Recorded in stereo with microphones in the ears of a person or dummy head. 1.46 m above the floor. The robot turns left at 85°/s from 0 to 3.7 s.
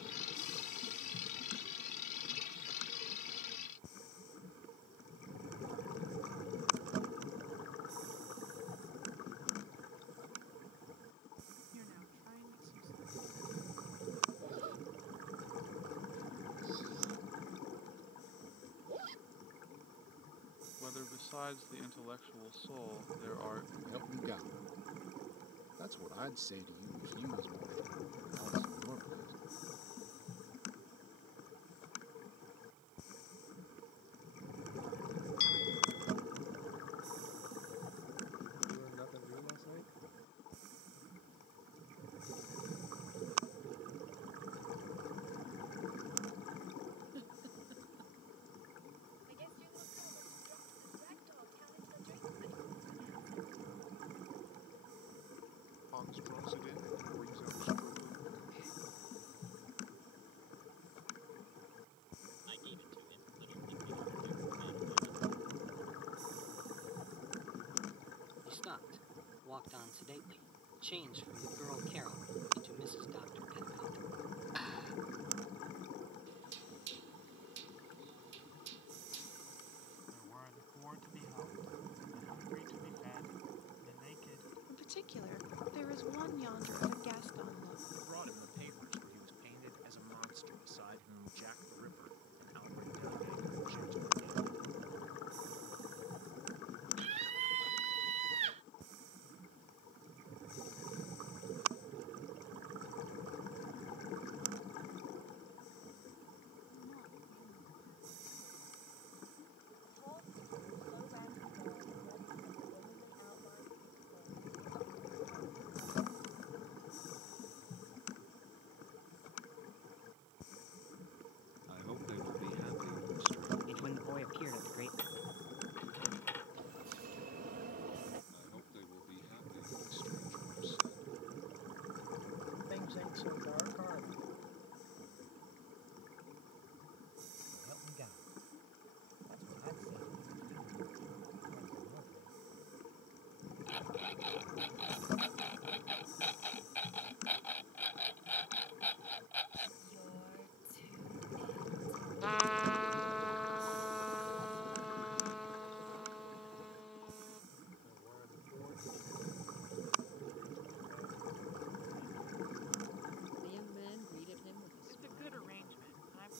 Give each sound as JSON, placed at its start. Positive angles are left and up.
{"t": 11.7, "sound": "a woman speaking", "side_deg": -60}
{"t": 14.4, "sound": "a zipper", "side_deg": -50}
{"t": 20.8, "sound": "a man speaking", "side_deg": 10}
{"t": 23.7, "sound": "a man speaking", "side_deg": -20}
{"t": 35.4, "sound": "a bell", "side_deg": 25}
{"t": 38.7, "sound": "a man speaking", "side_deg": 60}
{"t": 47.1, "sound": "a giggle", "side_deg": -25}
{"t": 49.3, "sound": "a woman speaking", "side_deg": -50}
{"t": 55.9, "sound": "a man speaking", "side_deg": 60}
{"t": 62.5, "sound": "a man speaking", "side_deg": -30}
{"t": 68.5, "sound": "a man speaking", "side_deg": -10}
{"t": 74.5, "sound": "a clap", "side_deg": 0}
{"t": 76.3, "sound": "knocking", "side_deg": -70}
{"t": 80.1, "sound": "a man speaking", "side_deg": 5}
{"t": 84.7, "sound": "a woman speaking", "side_deg": 75}
{"t": 87.9, "sound": "a man speaking", "side_deg": -65}
{"t": 97.0, "sound": "a scream", "side_deg": -45}
{"t": 106.7, "sound": "a woman speaking", "side_deg": 75}
{"t": 109.8, "sound": "a woman speaking", "side_deg": 25}
{"t": 121.7, "sound": "a man speaking", "side_deg": -40}
{"t": 123.7, "sound": "a man speaking", "side_deg": 40}
{"t": 125.0, "sound": "a microwave", "side_deg": 15}
{"t": 126.5, "sound": "a sliding door", "side_deg": -45}
{"t": 128.3, "sound": "a man speaking", "side_deg": 50}
{"t": 132.7, "sound": "a man speaking", "side_deg": 75}
{"t": 137.5, "sound": "a man speaking", "side_deg": -50}
{"t": 143.7, "sound": "an alarm clock", "side_deg": 15}
{"t": 149.8, "sound": "a woman speaking", "side_deg": 50}
{"t": 152.2, "sound": "a trumpet", "side_deg": -5}
{"t": 157.8, "sound": "a man speaking", "side_deg": 35}
{"t": 163.4, "sound": "a woman speaking", "side_deg": 35}
{"t": 164.9, "sound": "a woman speaking", "side_deg": 15}